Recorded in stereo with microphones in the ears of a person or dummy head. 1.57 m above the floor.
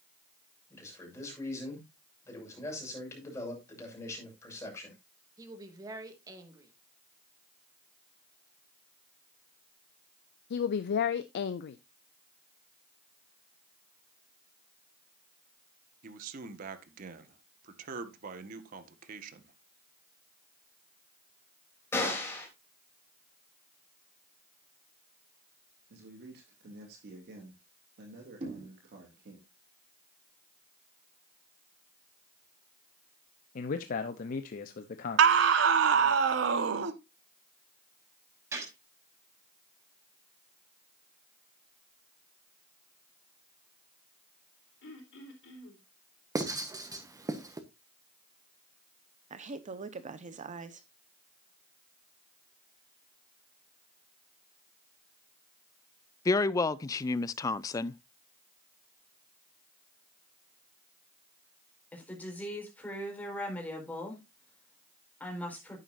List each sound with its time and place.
0.7 s a man speaking: 20° left (ahead or behind), 6.5 m
5.4 s a woman speaking: 20° right (ahead or behind), 2.5 m
10.5 s a woman speaking: 65° left (ahead or behind), 0.6 m
16.0 s a man speaking: 50° right (ahead or behind), 1.6 m
21.9 s a gunshot: 15° left (ahead or behind), 3.5 m
25.9 s a man speaking: 60° right (ahead or behind), 2.5 m
28.4 s a thud: 35° right (ahead or behind), 7 m
33.5 s a man speaking: 50° left (ahead or behind), 0.8 m
35.2 s a scream: 75° right (ahead or behind), 1.3 m
38.5 s a gunshot: 15° right (ahead or behind), 6 m
44.8 s throat clearing: 80° left, 4 m
46.4 s writing: 20° right (ahead or behind), 1.2 m
49.3 s a woman speaking: 40° right (ahead or behind), 1.1 m
56.2 s a woman speaking: 25° left (ahead or behind), 0.5 m
61.9 s a woman speaking: 15° left (ahead or behind), 4.5 m